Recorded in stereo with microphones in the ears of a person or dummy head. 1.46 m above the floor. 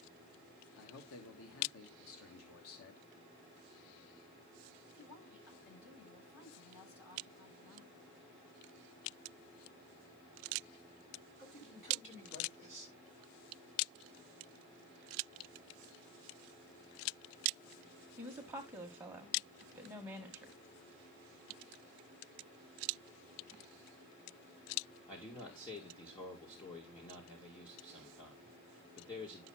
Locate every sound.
0.8 s a man speaking: 85° left, 1.6 m
4.9 s a woman speaking: 65° left (ahead or behind), 7.5 m
11.4 s a man speaking: 30° left (ahead or behind), 5 m
18.2 s a woman speaking: 10° right (ahead or behind), 1.5 m
25.1 s a man speaking: 25° left (ahead or behind), 2.5 m